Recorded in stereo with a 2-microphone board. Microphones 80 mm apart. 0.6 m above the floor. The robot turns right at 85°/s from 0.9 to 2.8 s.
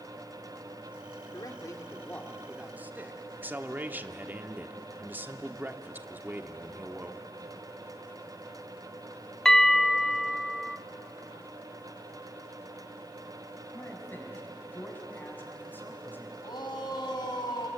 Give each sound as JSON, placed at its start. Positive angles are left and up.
{"t": 1.3, "sound": "a man speaking", "azimuth_deg": 85, "distance_m": 1.9}
{"t": 3.4, "sound": "a man speaking", "side_deg": -25, "distance_m": 1.2}
{"t": 9.4, "sound": "a bell", "side_deg": 5, "distance_m": 0.6}
{"t": 13.7, "sound": "a man speaking", "side_deg": 25, "distance_m": 5.0}
{"t": 16.4, "sound": "a shout", "side_deg": 75, "distance_m": 4.5}